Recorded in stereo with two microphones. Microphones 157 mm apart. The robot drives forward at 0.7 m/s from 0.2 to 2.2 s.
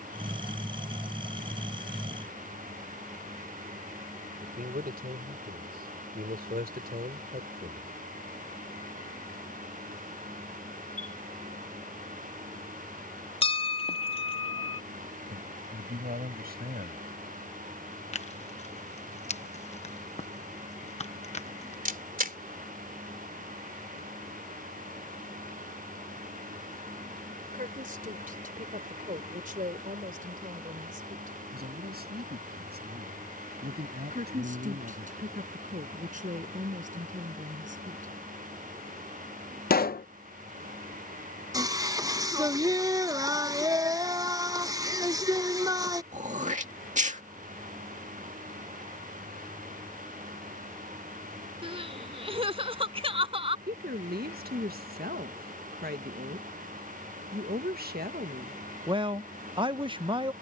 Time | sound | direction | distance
4.4 | a man speaking | 75° right (ahead or behind) | ?
11.0 | a chime | 10° left (ahead or behind) | ?
13.4 | a bell | 35° left (ahead or behind) | ?
15.3 | a man speaking | 75° right (ahead or behind) | ?
18.1 | tearing paper | 45° left (ahead or behind) | ?
21.9 | a camera shutter | 65° right (ahead or behind) | ?
27.5 | a woman speaking | 60° right (ahead or behind) | ?
31.5 | a man speaking | 85° right | ?
34.1 | a woman speaking | 55° right (ahead or behind) | ?
39.7 | a pop | 75° left (ahead or behind) | ?
41.5 | singing | 25° right (ahead or behind) | ?
46.1 | throat clearing | 50° right (ahead or behind) | ?
51.6 | crying | 35° right (ahead or behind) | ?
53.7 | a woman speaking | 80° right | ?
58.9 | a man speaking | 30° right (ahead or behind) | ?